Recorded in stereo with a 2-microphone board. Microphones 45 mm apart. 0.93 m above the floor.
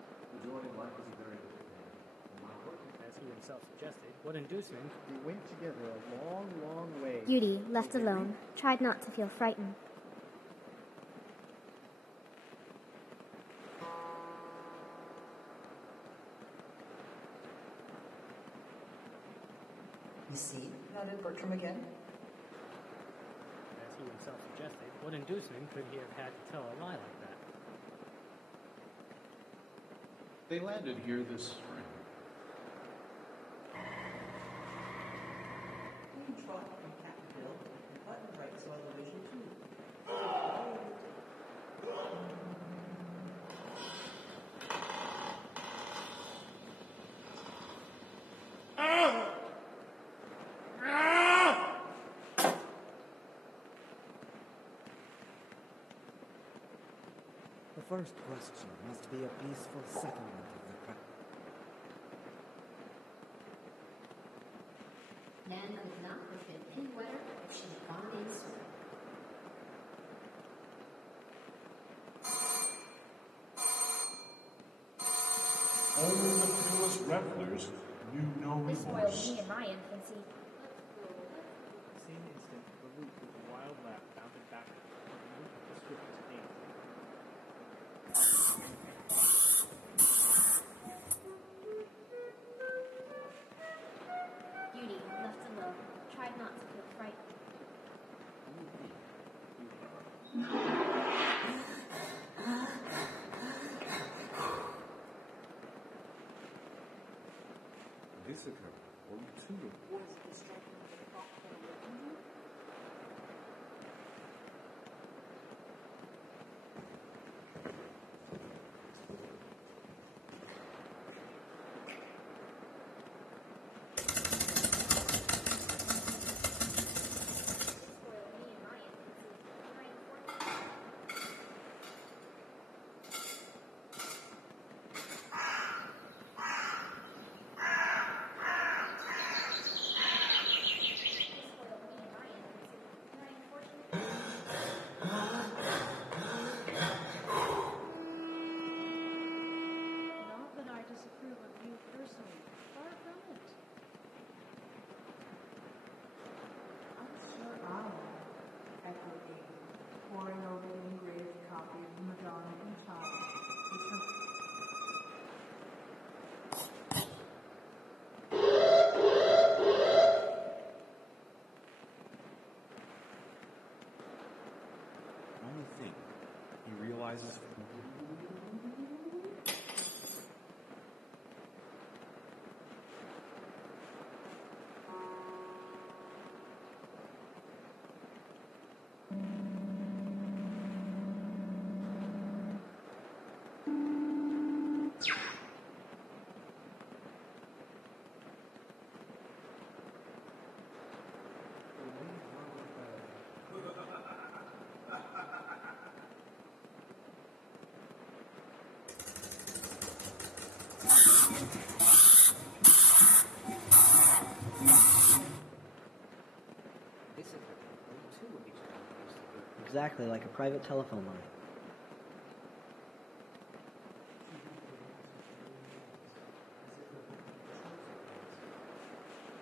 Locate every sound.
0.3 s a man speaking: 65° right (ahead or behind), 2 m; by 2.9 s 30° right (ahead or behind), 4.5 m
3.0 s a man speaking: 50° right (ahead or behind), 0.7 m
5.1 s a man speaking: 15° right (ahead or behind), 0.9 m
7.3 s a woman speaking: 60° left (ahead or behind), 0.5 m
13.8 s a guitar: 30° left (ahead or behind), 2.0 m
20.3 s a woman speaking: 60° left (ahead or behind), 2 m
23.8 s a man speaking: 30° left (ahead or behind), 0.6 m
30.5 s a man speaking: 20° right (ahead or behind), 1.7 m
33.7 s a bird: 20° right (ahead or behind), 5.5 m
36.1 s a woman speaking: 65° right (ahead or behind), 6.5 m
40.0 s a scream: 75° right (ahead or behind), 7.5 m
42.1 s typing on a keyboard: 75° right (ahead or behind), 6.5 m
43.4 s a squeak: 35° right (ahead or behind), 1.6 m
48.8 s a scream: 15° left (ahead or behind), 1.4 m
52.4 s a door slam: 30° right (ahead or behind), 0.8 m
57.8 s a man speaking: 10° right (ahead or behind), 0.8 m
60.0 s a pop: 80° right, 6 m
65.4 s a woman speaking: 45° right (ahead or behind), 8 m
72.2 s a doorbell: 45° right (ahead or behind), 2 m
76.0 s a man speaking: 15° left (ahead or behind), 4.5 m
78.7 s a woman speaking: 25° right (ahead or behind), 1.8 m
80.6 s a woman speaking: 30° right (ahead or behind), 2.5 m
81.9 s a man speaking: 35° right (ahead or behind), 1.1 m
88.1 s a scream: 45° right (ahead or behind), 1.2 m
91.2 s a flute: 75° right (ahead or behind), 2 m
94.7 s a woman speaking: 5° right (ahead or behind), 3 m
98.5 s a man speaking: 45° right (ahead or behind), 1.9 m
99.8 s a toilet flushing: 50° right (ahead or behind), 6 m
101.4 s breathing: 55° right (ahead or behind), 2.5 m
108.2 s a man speaking: 55° right (ahead or behind), 1.4 m
109.8 s a woman speaking: 65° right (ahead or behind), 2 m
116.8 s footsteps: 60° right (ahead or behind), 5.5 m; by 121.2 s 55° right (ahead or behind), 9 m
121.9 s a finger snap: 60° right (ahead or behind), 6 m
124.0 s typing on a keyboard: 30° left (ahead or behind), 2.5 m
127.8 s a woman speaking: 35° left (ahead or behind), 3.5 m
130.3 s dishes clattering: 15° left (ahead or behind), 6 m
135.3 s a bird: 60° right (ahead or behind), 2.5 m
141.3 s a woman speaking: 30° right (ahead or behind), 7.5 m
143.9 s breathing: 40° right (ahead or behind), 3.5 m
147.8 s a violin: 85° right, 5 m
150.2 s a woman speaking: 15° right (ahead or behind), 1.5 m
157.0 s a woman speaking: 65° right (ahead or behind), 10 m
163.0 s a violin: 60° right (ahead or behind), 3.5 m
166.5 s writing: 50° left (ahead or behind), 1.1 m
168.3 s an alarm: 20° right (ahead or behind), 8 m
175.4 s a man speaking: 45° left (ahead or behind), 1.1 m
177.6 s a whoosh: 70° right (ahead or behind), 1.6 m
179.4 s cutlery clinking: 35° left (ahead or behind), 0.7 m
184.9 s a guitar: 85° right, 6.5 m
189.1 s typing on a keyboard: 35° left (ahead or behind), 0.7 m
195.0 s a bird: 35° left (ahead or behind), 2.5 m
201.8 s a man speaking: 65° right (ahead or behind), 4 m
203.3 s laughter: 80° right, 6 m
208.9 s typing on a keyboard: 50° right (ahead or behind), 2.5 m
210.8 s a scream: 10° left (ahead or behind), 1.1 m
217.1 s a man speaking: 10° left (ahead or behind), 2.5 m
219.6 s a man speaking: 25° left (ahead or behind), 0.6 m
224.2 s a man speaking: 70° right (ahead or behind), 8.5 m